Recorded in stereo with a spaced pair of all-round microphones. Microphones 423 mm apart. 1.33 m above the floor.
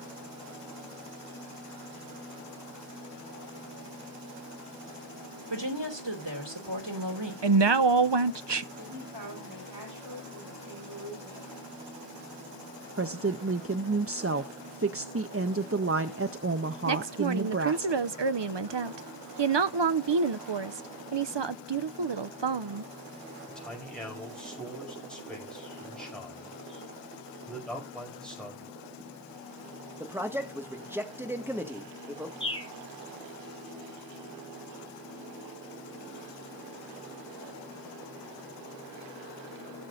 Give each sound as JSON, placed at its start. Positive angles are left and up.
{"t": 5.5, "sound": "a woman speaking", "side_deg": -80, "distance_m": 3.0}
{"t": 7.4, "sound": "a woman speaking", "side_deg": -75, "distance_m": 0.7}
{"t": 8.7, "sound": "a man speaking", "side_deg": -80, "distance_m": 4.0}
{"t": 13.0, "sound": "a woman speaking", "side_deg": -35, "distance_m": 0.6}
{"t": 16.9, "sound": "a woman speaking", "side_deg": -75, "distance_m": 0.6}
{"t": 23.5, "sound": "a man speaking", "side_deg": 0, "distance_m": 6.0}
{"t": 30.0, "sound": "a man speaking", "side_deg": -5, "distance_m": 1.8}
{"t": 32.4, "sound": "a bird", "side_deg": 10, "distance_m": 4.0}